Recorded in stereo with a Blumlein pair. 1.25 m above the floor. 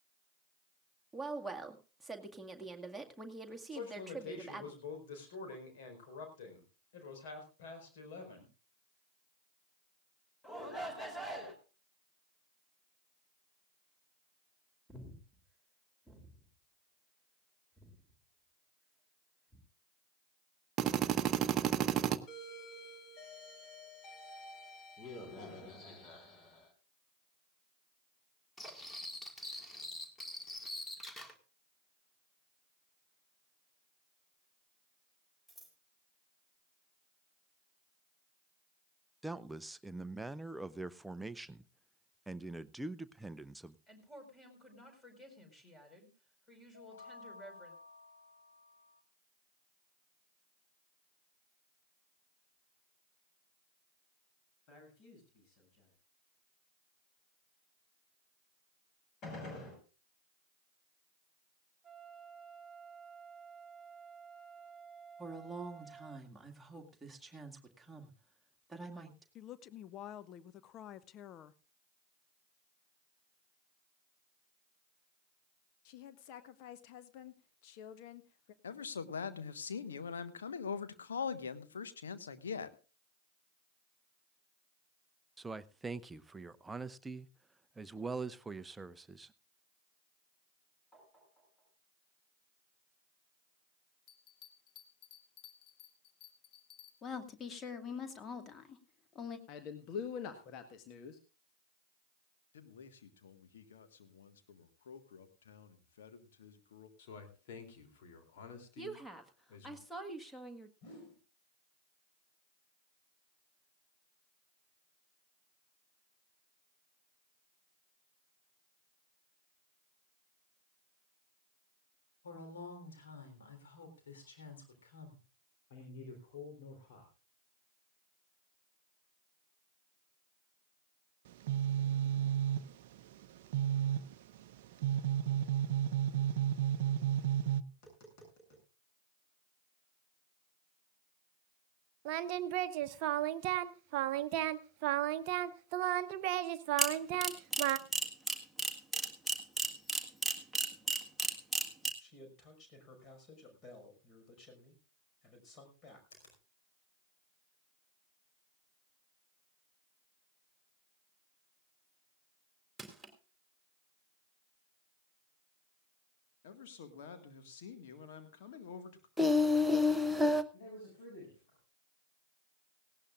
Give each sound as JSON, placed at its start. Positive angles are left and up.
{"t": 1.1, "sound": "a woman speaking", "azimuth_deg": -5, "distance_m": 1.9}
{"t": 3.7, "sound": "a man speaking", "azimuth_deg": 55, "distance_m": 4.5}
{"t": 6.9, "sound": "a man speaking", "azimuth_deg": 55, "distance_m": 5.0}
{"t": 10.4, "sound": "a shout", "azimuth_deg": 10, "distance_m": 6.5}
{"t": 14.9, "sound": "breathing", "azimuth_deg": 0, "distance_m": 3.0}
{"t": 20.8, "sound": "a drill", "azimuth_deg": -30, "distance_m": 0.9}
{"t": 22.3, "sound": "a doorbell", "azimuth_deg": 30, "distance_m": 4.0}
{"t": 28.6, "sound": "cutlery clinking", "azimuth_deg": 10, "distance_m": 2.0}
{"t": 35.5, "sound": "scissors", "azimuth_deg": 5, "distance_m": 4.0}
{"t": 39.2, "sound": "a man speaking", "azimuth_deg": -5, "distance_m": 0.6}
{"t": 43.9, "sound": "a woman speaking", "azimuth_deg": 15, "distance_m": 5.0}
{"t": 46.7, "sound": "a chime", "azimuth_deg": 70, "distance_m": 1.5}
{"t": 54.7, "sound": "a man speaking", "azimuth_deg": 35, "distance_m": 8.5}
{"t": 59.2, "sound": "a gunshot", "azimuth_deg": 35, "distance_m": 5.5}
{"t": 61.8, "sound": "a flute", "azimuth_deg": -5, "distance_m": 2.5}
{"t": 65.2, "sound": "a woman speaking", "azimuth_deg": -10, "distance_m": 2.0}
{"t": 69.3, "sound": "a woman speaking", "azimuth_deg": 30, "distance_m": 0.7}
{"t": 75.8, "sound": "a woman speaking", "azimuth_deg": 45, "distance_m": 1.4}
{"t": 78.6, "sound": "a man speaking", "azimuth_deg": 70, "distance_m": 1.3}
{"t": 85.4, "sound": "a man speaking", "azimuth_deg": -10, "distance_m": 0.7}
{"t": 90.9, "sound": "tapping", "azimuth_deg": 15, "distance_m": 7.5}
{"t": 94.1, "sound": "a bell", "azimuth_deg": 40, "distance_m": 2.0}
{"t": 97.0, "sound": "a woman speaking", "azimuth_deg": 25, "distance_m": 2.0}
{"t": 99.5, "sound": "a man speaking", "azimuth_deg": 40, "distance_m": 1.5}
{"t": 102.5, "sound": "a man speaking", "azimuth_deg": 60, "distance_m": 1.6}
{"t": 107.0, "sound": "a man speaking", "azimuth_deg": 55, "distance_m": 3.0}
{"t": 108.8, "sound": "a woman speaking", "azimuth_deg": 5, "distance_m": 1.7}
{"t": 110.8, "sound": "a whoosh", "azimuth_deg": 45, "distance_m": 5.5}
{"t": 122.2, "sound": "a woman speaking", "azimuth_deg": 65, "distance_m": 3.5}
{"t": 125.7, "sound": "a man speaking", "azimuth_deg": 55, "distance_m": 3.5}
{"t": 131.2, "sound": "a phone buzzing", "azimuth_deg": -55, "distance_m": 0.6}
{"t": 137.7, "sound": "tapping", "azimuth_deg": 45, "distance_m": 8.0}
{"t": 142.1, "sound": "singing", "azimuth_deg": -45, "distance_m": 0.8}
{"t": 146.8, "sound": "a camera shutter", "azimuth_deg": 0, "distance_m": 1.8}
{"t": 152.0, "sound": "a man speaking", "azimuth_deg": 30, "distance_m": 5.5}
{"t": 156.1, "sound": "a finger snap", "azimuth_deg": 65, "distance_m": 5.5}
{"t": 162.8, "sound": "crushing", "azimuth_deg": -5, "distance_m": 3.0}
{"t": 166.4, "sound": "a man speaking", "azimuth_deg": 55, "distance_m": 1.8}
{"t": 169.2, "sound": "singing", "azimuth_deg": -5, "distance_m": 0.8}
{"t": 170.5, "sound": "a man speaking", "azimuth_deg": 55, "distance_m": 8.0}